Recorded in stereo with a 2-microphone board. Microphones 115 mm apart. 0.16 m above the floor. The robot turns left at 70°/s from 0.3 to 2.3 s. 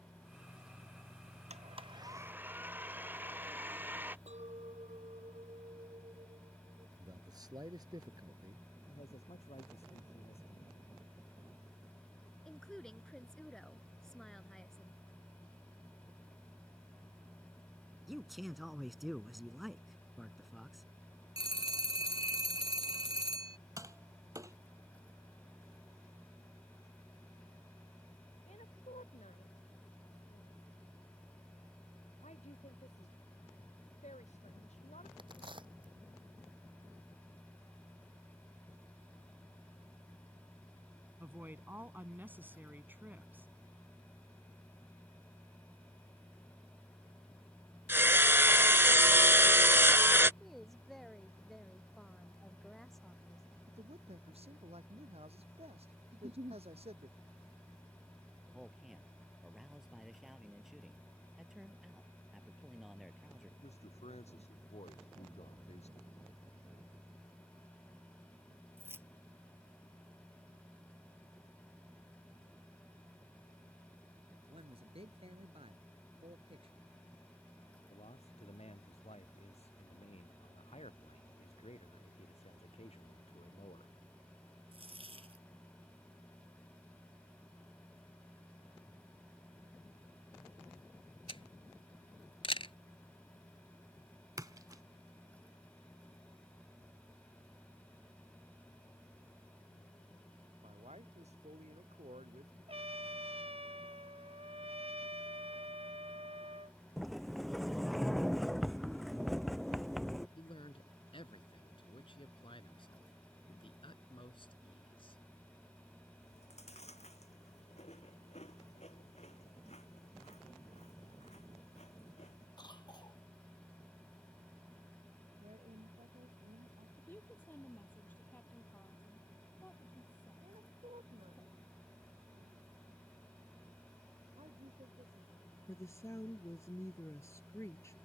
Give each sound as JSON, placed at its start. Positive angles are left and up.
{"t": 1.5, "sound": "a blender", "azimuth_deg": -110}
{"t": 4.3, "sound": "a clink", "side_deg": -75}
{"t": 7.0, "sound": "a man speaking", "side_deg": -35}
{"t": 8.8, "sound": "a man speaking", "side_deg": 65}
{"t": 12.4, "sound": "a woman speaking", "side_deg": 5}
{"t": 18.1, "sound": "a man speaking", "side_deg": 0}
{"t": 21.4, "sound": "a phone ringing", "side_deg": 55}
{"t": 23.8, "sound": "tapping", "side_deg": -30}
{"t": 28.5, "sound": "a woman speaking", "side_deg": 85}
{"t": 35.2, "sound": "a crack", "side_deg": -45}
{"t": 41.2, "sound": "a woman speaking", "side_deg": -15}
{"t": 47.9, "sound": "hammering", "side_deg": -20}
{"t": 50.4, "sound": "a woman speaking", "side_deg": 0}
{"t": 53.7, "sound": "a man speaking", "side_deg": -60}
{"t": 56.1, "sound": "a giggle", "side_deg": -60}
{"t": 58.5, "sound": "a man speaking", "side_deg": -5}
{"t": 63.6, "sound": "a man speaking", "side_deg": 70}
{"t": 68.8, "sound": "keys jangling", "side_deg": -20}
{"t": 74.5, "sound": "a man speaking", "side_deg": -60}
{"t": 77.9, "sound": "a man speaking", "side_deg": 65}
{"t": 84.7, "sound": "a dropped coin", "side_deg": -55}
{"t": 91.3, "sound": "a camera shutter", "side_deg": 55}
{"t": 94.4, "sound": "a splash", "side_deg": -30}
{"t": 100.6, "sound": "a man speaking", "side_deg": -75}
{"t": 102.7, "sound": "a trumpet", "side_deg": -60}
{"t": 107.0, "sound": "a sliding door", "side_deg": 0}
{"t": 110.4, "sound": "a man speaking", "side_deg": 50}
{"t": 116.2, "sound": "chewing", "side_deg": 70}
{"t": 122.6, "sound": "a cough", "side_deg": 40}
{"t": 125.4, "sound": "a woman speaking", "side_deg": -80}
{"t": 127.0, "sound": "a woman speaking", "side_deg": 15}
{"t": 130.4, "sound": "a woman speaking", "side_deg": -65}
{"t": 135.7, "sound": "a woman speaking", "side_deg": 25}